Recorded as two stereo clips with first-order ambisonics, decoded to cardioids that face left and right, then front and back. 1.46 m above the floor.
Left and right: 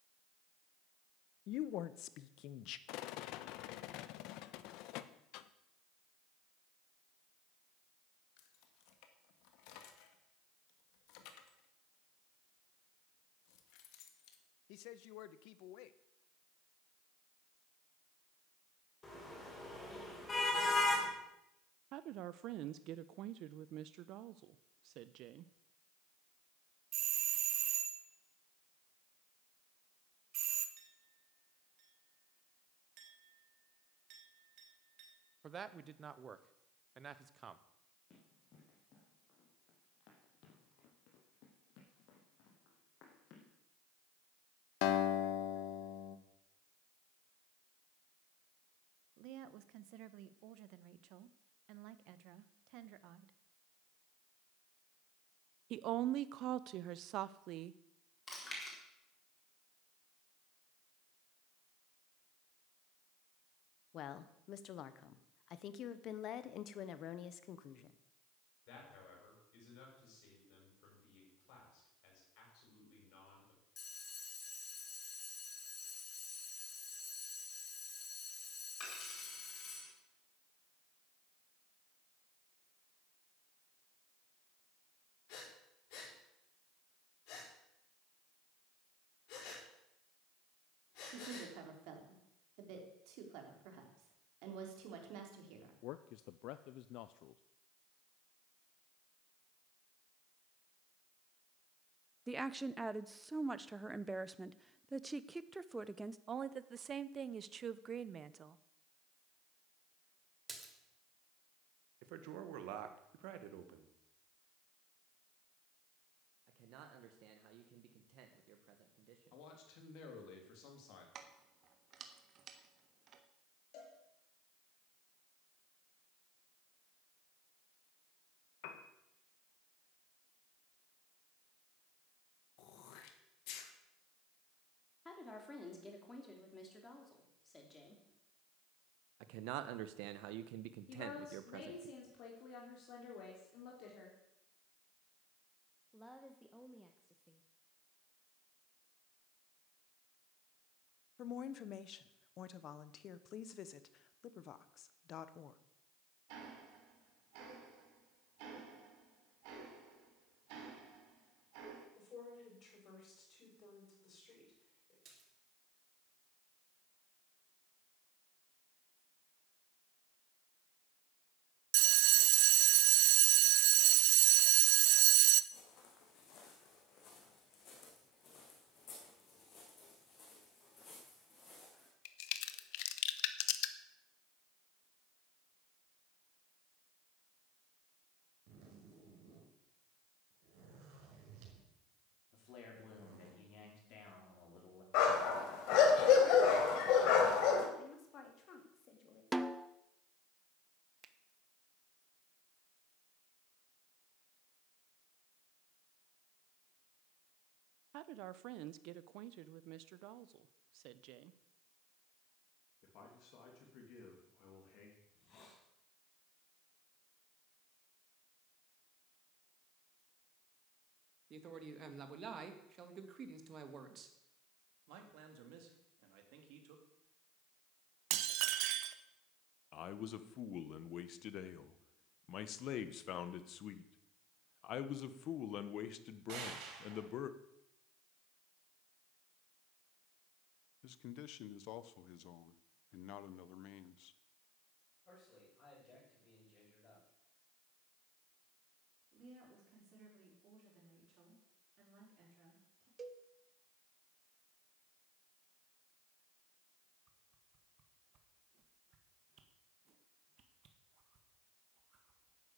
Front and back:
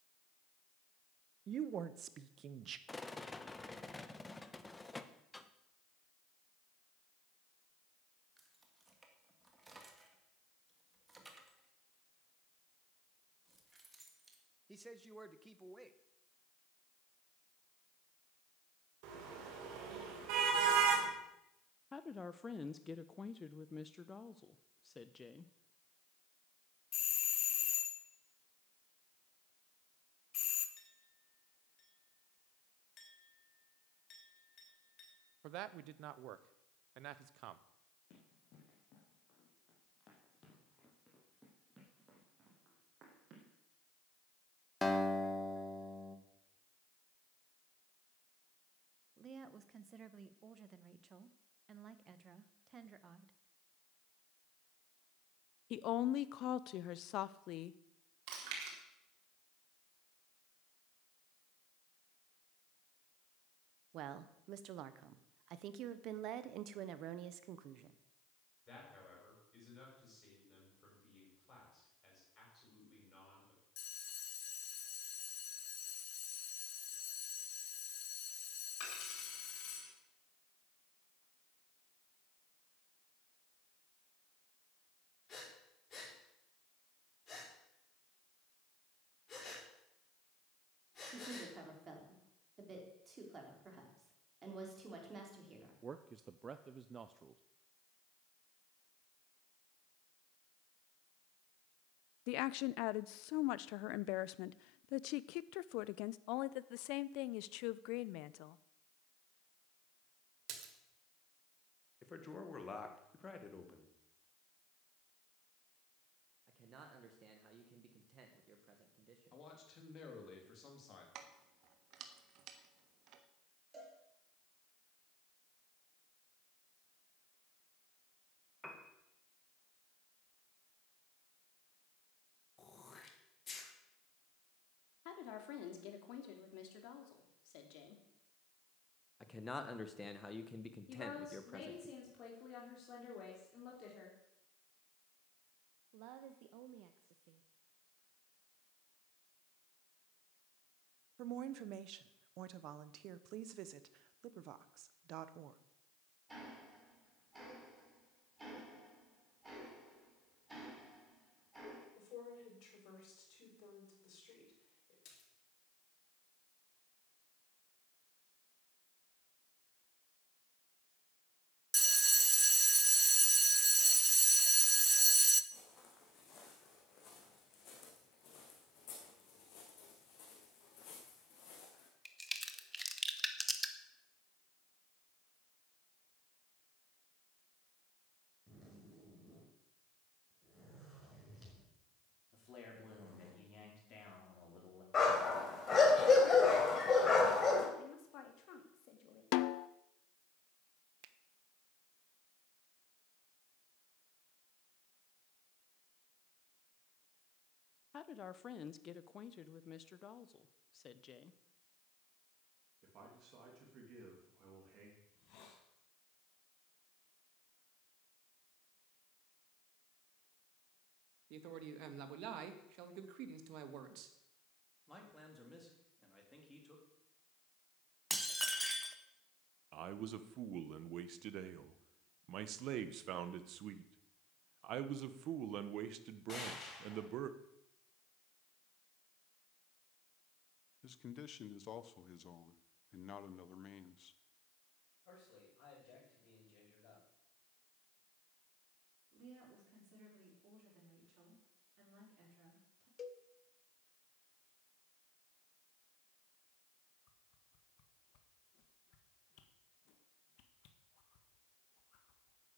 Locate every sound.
1.5 s a man speaking: 125° left, 0.8 m
2.9 s a rattle: 80° left, 0.7 m
8.4 s keys jangling: 105° left, 1.7 m
14.7 s a man speaking: 95° left, 0.8 m
19.0 s a car horn: 165° left, 4 m
21.9 s a woman speaking: 75° right, 0.5 m
26.9 s a doorbell: 45° right, 1.1 m
30.8 s a clink: 55° right, 3 m
35.4 s a man speaking: 155° right, 0.8 m
38.1 s running footsteps: 35° left, 5 m; by 43.5 s 135° left, 4.5 m
44.8 s a guitar: 85° left, 1.3 m
49.2 s a woman speaking: 120° right, 0.9 m
55.7 s a woman speaking: 45° right, 0.6 m
58.3 s chewing: 165° left, 4 m
63.9 s a woman speaking: 140° left, 0.9 m
68.7 s a man speaking: 70° left, 6 m
73.8 s a bell: 25° left, 2 m
78.8 s a dropped coin: 40° left, 6.5 m
85.3 s breathing: 65° left, 6 m
91.1 s a woman speaking: 115° right, 3.5 m
95.8 s a man speaking: 115° left, 0.5 m
102.3 s a woman speaking: 10° right, 0.5 m
106.3 s a woman speaking: 25° right, 0.5 m
110.5 s a splash: 165° right, 2.0 m
112.0 s a man speaking: 75° right, 1.6 m
116.5 s a man speaking: 125° right, 1.5 m
119.3 s a man speaking: 60° left, 3.5 m
121.2 s keys jangling: 145° right, 1.4 m
123.7 s a cowbell: 110° left, 5.5 m
128.6 s a piano: 90° left, 1.8 m
132.6 s throat clearing: 70° left, 1.8 m
135.1 s a woman speaking: 10° left, 3 m
139.2 s a man speaking: 80° right, 0.8 m
140.9 s a woman speaking: 55° left, 3 m
145.9 s a woman speaking: straight behind, 0.9 m
151.2 s a woman speaking: 140° left, 0.9 m
156.3 s ticking: 100° right, 5 m
161.9 s a woman speaking: 35° left, 7 m
165.1 s a splash: 40° right, 4 m
171.7 s a bell: 105° right, 0.5 m
175.5 s footsteps: 65° left, 4 m; by 181.9 s 20° left, 5.5 m
182.1 s a crack: 95° left, 0.9 m
188.5 s a zipper: 95° right, 5.5 m
192.3 s a man speaking: 50° left, 4.5 m
194.9 s a dog barking: 70° left, 3 m
197.8 s a woman speaking: 35° left, 2.5 m
199.3 s a snare drum: 5° right, 0.6 m
201.0 s a finger snap: 155° right, 0.8 m
207.9 s a woman speaking: 65° right, 0.8 m
212.8 s a man speaking: 130° left, 2.5 m
215.0 s a hiss: 35° left, 3.5 m
221.3 s a man speaking: 150° right, 1.8 m
224.9 s a man speaking: 85° right, 3 m
228.1 s dishes clattering: 95° right, 1.0 m
229.7 s a man speaking: 140° left, 1.0 m
236.3 s a gunshot: 65° right, 5.5 m
240.8 s a man speaking: 60° left, 0.8 m
245.1 s a man speaking: 25° left, 6 m
249.1 s a woman speaking: 140° right, 5 m
253.0 s a cowbell: 40° right, 1.0 m
257.1 s a whoosh: 35° right, 1.5 m